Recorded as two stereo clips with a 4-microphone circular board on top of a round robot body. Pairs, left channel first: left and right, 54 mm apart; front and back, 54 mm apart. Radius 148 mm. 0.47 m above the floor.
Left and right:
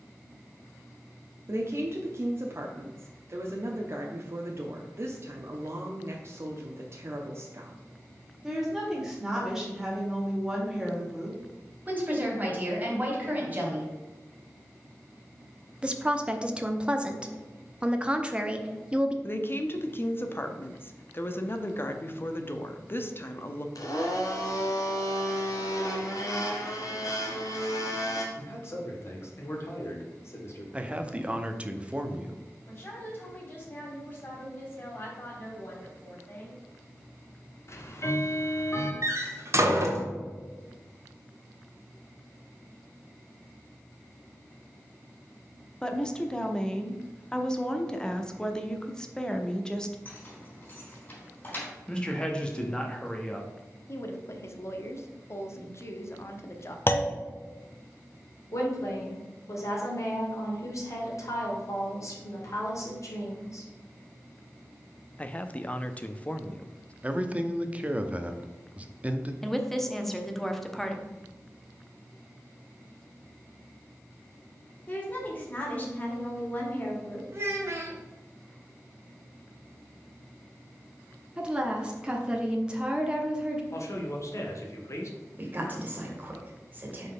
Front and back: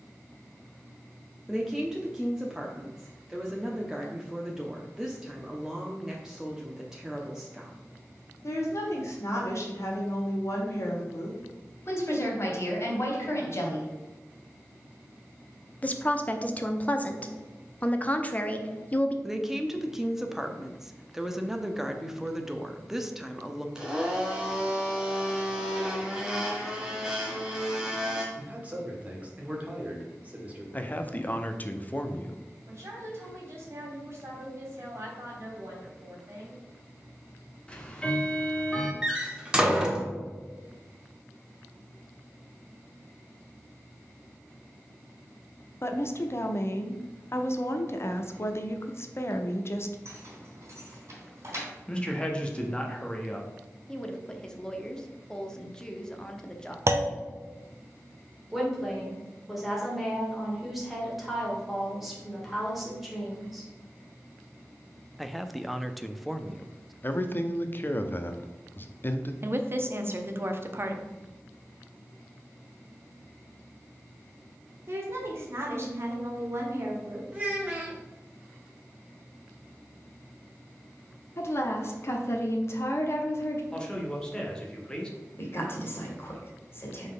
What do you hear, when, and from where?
1.5 s a woman speaking: 100° right, 0.9 m
8.4 s a woman speaking: 10° right, 2.5 m
11.9 s a woman speaking: 30° right, 2 m
15.8 s a woman speaking: 35° right, 0.9 m
19.2 s a woman speaking: 100° left, 1.0 m
23.8 s a blender: 105° left, 1.2 m
28.4 s a man speaking: 120° left, 2.0 m
30.7 s a man speaking: 35° right, 0.9 m
32.7 s a woman speaking: 140° left, 3 m
37.7 s ticking: 70° left, 1.2 m
39.0 s a door slam: 105° right, 1.3 m
45.8 s a woman speaking: 15° left, 1.0 m
50.0 s keys jangling: 145° left, 3 m
51.9 s a man speaking: 40° left, 1.4 m
53.9 s a woman speaking: 75° left, 1.1 m
56.9 s a clunk: 145° left, 0.5 m
58.5 s a woman speaking: 95° left, 2.5 m
65.2 s a man speaking: 90° left, 0.7 m
67.0 s a man speaking: 30° right, 0.9 m
69.4 s a woman speaking: 175° left, 1.0 m
74.9 s a woman speaking: 150° left, 2.5 m
77.3 s a child speaking: 120° right, 1.3 m
81.4 s a woman speaking: 20° right, 1.1 m
83.7 s a man speaking: 75° left, 1.7 m
85.4 s a woman speaking: 35° right, 2 m